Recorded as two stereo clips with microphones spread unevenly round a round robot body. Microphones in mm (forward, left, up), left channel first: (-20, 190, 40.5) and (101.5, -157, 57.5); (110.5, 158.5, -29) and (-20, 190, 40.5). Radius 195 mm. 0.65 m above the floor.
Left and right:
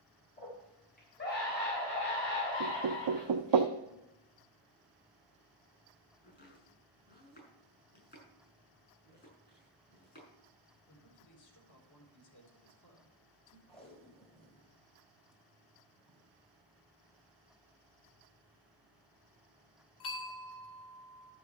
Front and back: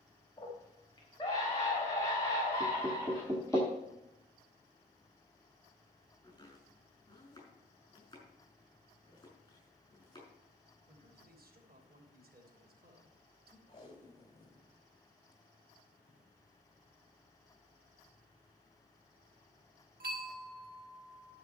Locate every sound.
0.4 s a scream: 40° left, 3.5 m; by 3.6 s 50° left, 6.5 m
2.6 s knocking: 95° right, 0.8 m
6.2 s chopping: 45° left, 7 m
10.9 s a man speaking: 150° left, 3 m
13.7 s tape being pulled: 35° left, 4 m
20.0 s a bell: 160° left, 3 m